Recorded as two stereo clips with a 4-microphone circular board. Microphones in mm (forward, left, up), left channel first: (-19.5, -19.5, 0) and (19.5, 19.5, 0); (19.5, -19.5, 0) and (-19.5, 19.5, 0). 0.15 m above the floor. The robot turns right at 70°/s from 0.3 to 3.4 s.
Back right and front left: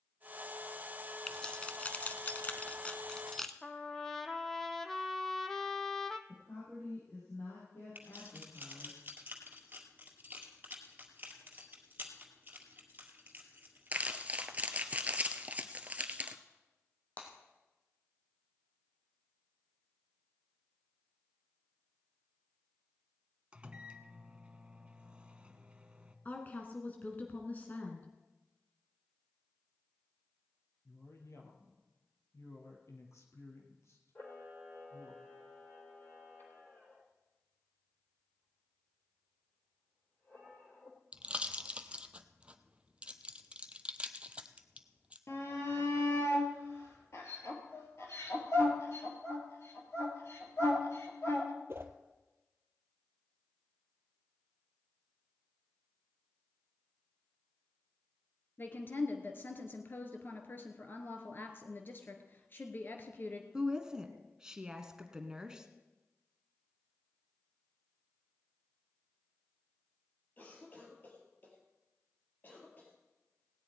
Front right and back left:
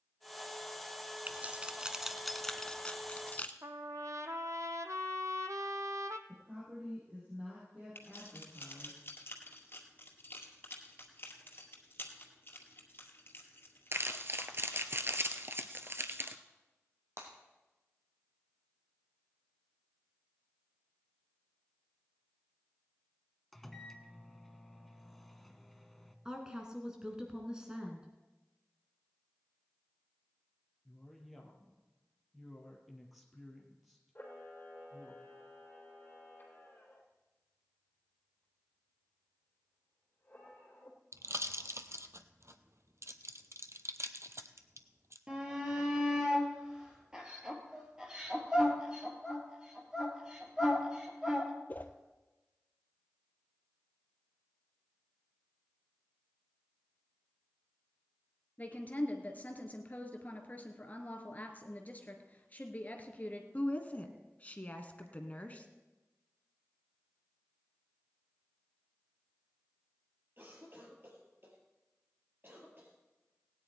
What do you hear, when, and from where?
1.3 s keys jangling: 155° left, 0.8 m; by 3.5 s 55° right, 0.8 m
3.6 s a trumpet: 145° left, 0.8 m
6.3 s a woman speaking: 165° right, 6 m
8.0 s keys jangling: 5° right, 2.0 m
13.9 s crumpling: 100° left, 0.9 m
17.2 s breaking glass: 165° left, 3 m
23.5 s a microwave: 40° left, 0.9 m
26.2 s a woman speaking: 160° right, 1.6 m
30.9 s a woman speaking: 135° right, 3 m
34.1 s a camera shutter: 90° right, 3 m
41.1 s a pop: 110° left, 0.7 m
45.3 s a shout: 150° right, 3.5 m
51.7 s a whoosh: 5° left, 1.0 m
58.6 s a woman speaking: 95° right, 2.0 m
63.5 s a woman speaking: 20° right, 1.3 m
70.4 s a cough: 175° left, 4 m